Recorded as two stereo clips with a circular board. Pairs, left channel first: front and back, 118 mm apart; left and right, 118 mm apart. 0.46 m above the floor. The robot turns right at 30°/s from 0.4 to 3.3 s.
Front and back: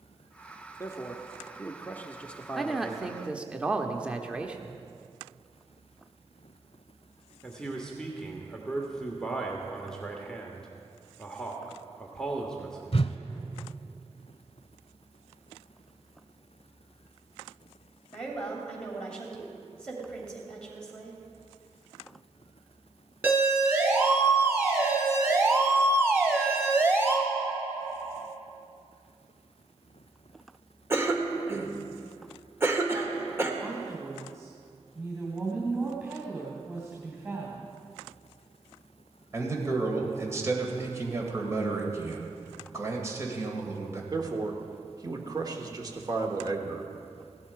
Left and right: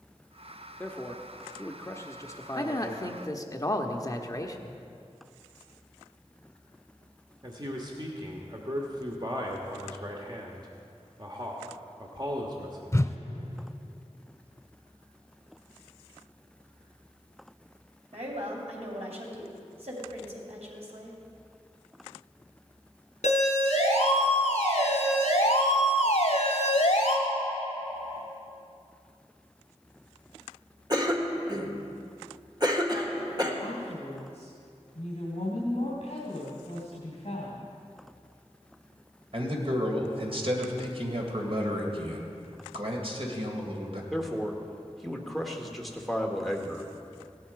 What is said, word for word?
Therefore, he would crush his justifiable... I do not think this at all an exaggeration. As he was speaking, a bird flew by on his right hand, a hawk, Apollo's messenger. Very well, I know what I shall do, said the prince impetuously. And the girl, instead of picking up her letter again, glanced at him a little bit. Therefore, he would crush his justifiable anger.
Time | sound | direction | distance
0.8 | a man speaking | 25° left | 0.7 m
2.5 | a man speaking | 85° left | 0.8 m
7.4 | a man speaking | 80° right | 1.2 m
12.9 | a whoosh | 25° left | 0.7 m
18.1 | a woman speaking | 85° right | 3 m
23.2 | a siren | 110° left | 4 m
30.9 | a cough | 120° right | 1.5 m
33.6 | a woman speaking | 115° left | 3 m
39.3 | a man speaking | 120° right | 2 m
44.1 | a man speaking | straight behind | 1.3 m